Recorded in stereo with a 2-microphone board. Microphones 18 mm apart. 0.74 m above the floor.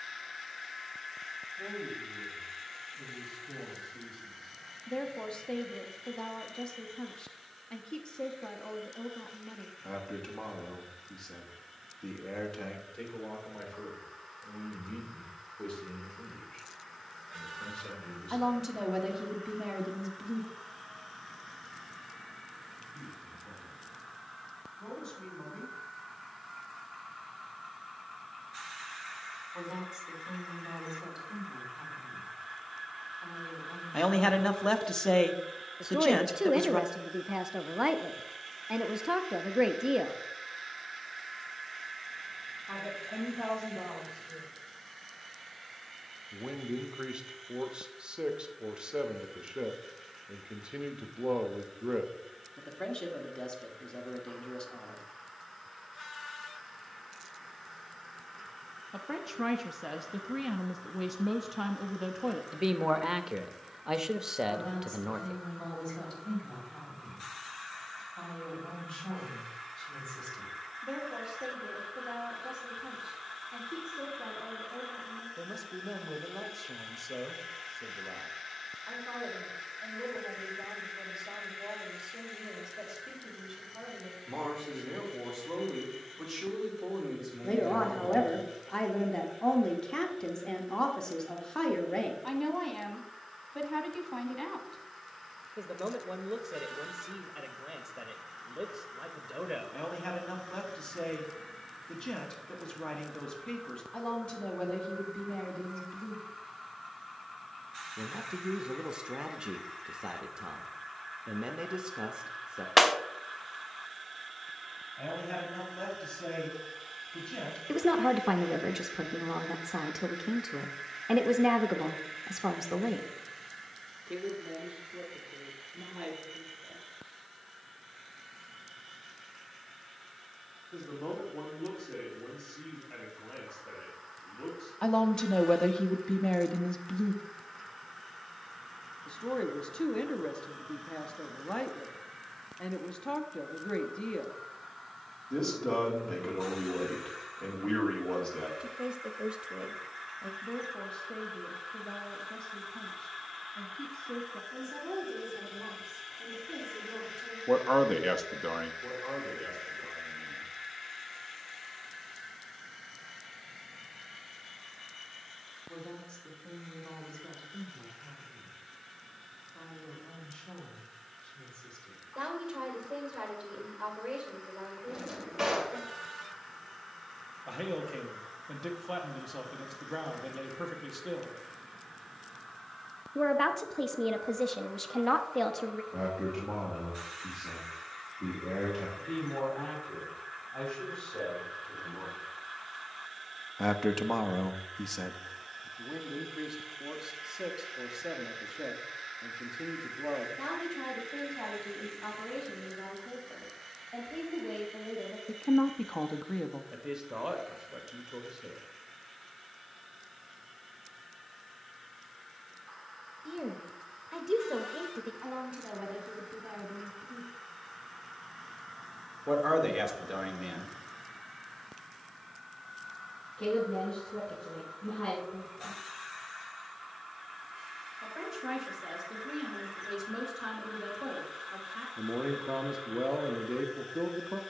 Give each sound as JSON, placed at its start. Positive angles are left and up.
{"t": 1.6, "sound": "a man speaking", "side_deg": 35, "distance_m": 5.0}
{"t": 4.9, "sound": "a woman speaking", "side_deg": 45, "distance_m": 0.9}
{"t": 9.8, "sound": "a man speaking", "side_deg": 35, "distance_m": 1.2}
{"t": 12.9, "sound": "a man speaking", "side_deg": 45, "distance_m": 1.9}
{"t": 18.3, "sound": "a woman speaking", "side_deg": -10, "distance_m": 1.0}
{"t": 22.9, "sound": "a man speaking", "side_deg": 55, "distance_m": 2.5}
{"t": 29.5, "sound": "a woman speaking", "side_deg": -25, "distance_m": 3.5}
{"t": 33.9, "sound": "a man speaking", "side_deg": 40, "distance_m": 0.6}
{"t": 35.8, "sound": "a woman speaking", "side_deg": -30, "distance_m": 0.5}
{"t": 42.7, "sound": "a woman speaking", "side_deg": 30, "distance_m": 2.5}
{"t": 46.3, "sound": "a man speaking", "side_deg": -45, "distance_m": 0.7}
{"t": 52.6, "sound": "a man speaking", "side_deg": 50, "distance_m": 1.2}
{"t": 58.9, "sound": "a woman speaking", "side_deg": -10, "distance_m": 0.5}
{"t": 62.5, "sound": "a man speaking", "side_deg": -20, "distance_m": 0.5}
{"t": 64.5, "sound": "a woman speaking", "side_deg": 40, "distance_m": 4.0}
{"t": 70.8, "sound": "a woman speaking", "side_deg": -15, "distance_m": 2.0}
{"t": 75.4, "sound": "a man speaking", "side_deg": 10, "distance_m": 0.9}
{"t": 78.9, "sound": "a woman speaking", "side_deg": -20, "distance_m": 2.5}
{"t": 84.3, "sound": "a man speaking", "side_deg": 0, "distance_m": 3.5}
{"t": 87.4, "sound": "a woman speaking", "side_deg": 40, "distance_m": 0.9}
{"t": 92.2, "sound": "a woman speaking", "side_deg": 20, "distance_m": 1.2}
{"t": 95.6, "sound": "a man speaking", "side_deg": -15, "distance_m": 0.6}
{"t": 99.7, "sound": "a man speaking", "side_deg": 40, "distance_m": 1.1}
{"t": 103.9, "sound": "a woman speaking", "side_deg": 65, "distance_m": 2.5}
{"t": 108.0, "sound": "a man speaking", "side_deg": -45, "distance_m": 0.5}
{"t": 112.8, "sound": "breaking glass", "side_deg": -5, "distance_m": 0.6}
{"t": 115.0, "sound": "a man speaking", "side_deg": 55, "distance_m": 4.5}
{"t": 117.7, "sound": "a woman speaking", "side_deg": -10, "distance_m": 0.5}
{"t": 124.1, "sound": "a woman speaking", "side_deg": -65, "distance_m": 2.0}
{"t": 130.7, "sound": "a man speaking", "side_deg": 50, "distance_m": 3.5}
{"t": 134.8, "sound": "a woman speaking", "side_deg": 40, "distance_m": 0.6}
{"t": 139.1, "sound": "a woman speaking", "side_deg": 50, "distance_m": 0.7}
{"t": 145.3, "sound": "a man speaking", "side_deg": 30, "distance_m": 2.0}
{"t": 148.6, "sound": "a woman speaking", "side_deg": -55, "distance_m": 0.7}
{"t": 150.4, "sound": "a woman speaking", "side_deg": 50, "distance_m": 1.0}
{"t": 154.5, "sound": "a woman speaking", "side_deg": -5, "distance_m": 5.0}
{"t": 157.5, "sound": "a man speaking", "side_deg": 10, "distance_m": 0.6}
{"t": 158.8, "sound": "a man speaking", "side_deg": 65, "distance_m": 2.5}
{"t": 165.7, "sound": "a woman speaking", "side_deg": 65, "distance_m": 2.0}
{"t": 172.2, "sound": "a woman speaking", "side_deg": -45, "distance_m": 2.5}
{"t": 174.9, "sound": "a drawer", "side_deg": -20, "distance_m": 2.0}
{"t": 177.5, "sound": "a man speaking", "side_deg": 10, "distance_m": 1.2}
{"t": 183.2, "sound": "a woman speaking", "side_deg": 15, "distance_m": 0.6}
{"t": 185.9, "sound": "a man speaking", "side_deg": 0, "distance_m": 1.8}
{"t": 189.0, "sound": "a man speaking", "side_deg": 80, "distance_m": 4.0}
{"t": 193.6, "sound": "a man speaking", "side_deg": 10, "distance_m": 0.5}
{"t": 195.8, "sound": "a man speaking", "side_deg": -25, "distance_m": 1.0}
{"t": 200.4, "sound": "a woman speaking", "side_deg": 45, "distance_m": 3.5}
{"t": 205.3, "sound": "a woman speaking", "side_deg": 45, "distance_m": 0.6}
{"t": 206.7, "sound": "a man speaking", "side_deg": -30, "distance_m": 1.0}
{"t": 213.2, "sound": "a woman speaking", "side_deg": -5, "distance_m": 0.7}
{"t": 215.2, "sound": "a woman speaking", "side_deg": -65, "distance_m": 1.8}
{"t": 219.3, "sound": "a man speaking", "side_deg": -15, "distance_m": 1.1}
{"t": 223.4, "sound": "a woman speaking", "side_deg": 50, "distance_m": 2.5}
{"t": 228.0, "sound": "a woman speaking", "side_deg": -10, "distance_m": 3.0}
{"t": 232.0, "sound": "a man speaking", "side_deg": -20, "distance_m": 0.6}